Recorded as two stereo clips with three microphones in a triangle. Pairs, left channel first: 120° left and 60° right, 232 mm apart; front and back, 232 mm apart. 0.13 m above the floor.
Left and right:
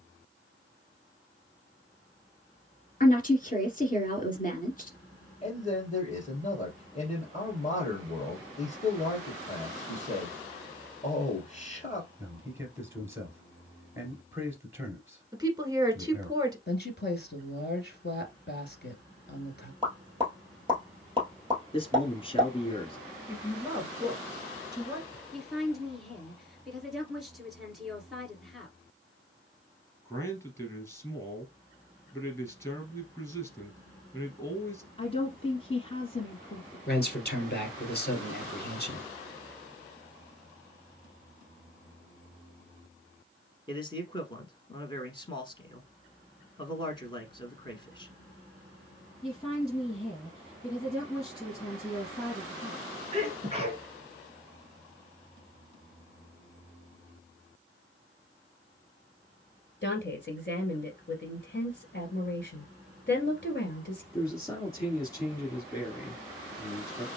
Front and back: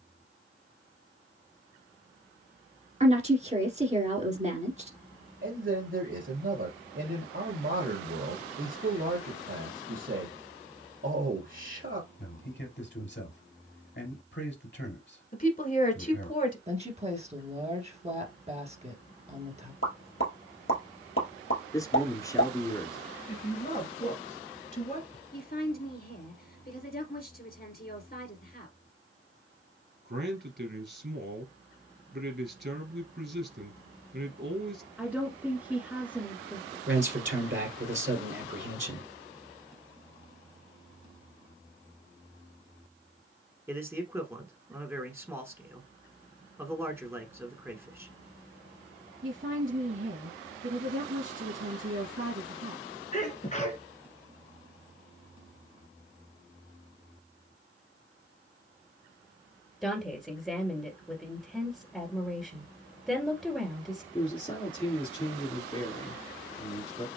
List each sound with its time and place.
3.0 s a woman speaking: 140° left, 1.7 m
5.4 s a man speaking: 175° left, 2.5 m
12.2 s a man speaking: 20° left, 2.5 m
15.3 s a woman speaking: straight ahead, 1.2 m
16.7 s a woman speaking: 130° left, 1.8 m
19.8 s a pop: 10° left, 2.0 m
21.7 s a man speaking: 65° left, 1.3 m
23.3 s a woman speaking: 5° left, 1.5 m
25.3 s a woman speaking: 30° left, 1.9 m
30.1 s a man speaking: 165° right, 1.8 m
35.0 s a woman speaking: 105° left, 1.1 m
36.9 s a man speaking: 155° left, 2 m
43.7 s a man speaking: 120° left, 1.1 m
49.2 s a woman speaking: 165° right, 2.5 m
53.1 s a sneeze: 20° right, 1.7 m
59.8 s a woman speaking: 90° left, 1.5 m
64.1 s a man speaking: 55° left, 1.5 m